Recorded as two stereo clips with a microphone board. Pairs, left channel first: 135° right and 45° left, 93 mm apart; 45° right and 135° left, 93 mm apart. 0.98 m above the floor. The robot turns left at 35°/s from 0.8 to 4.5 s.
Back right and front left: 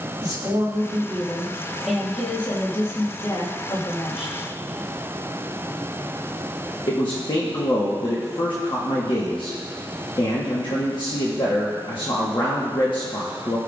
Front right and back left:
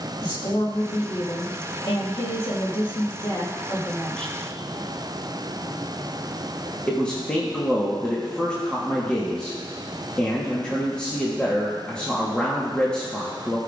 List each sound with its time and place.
0.2 s a woman speaking: 5° right, 1.8 m; by 4.4 s 130° right, 1.8 m
6.9 s a man speaking: 120° right, 1.2 m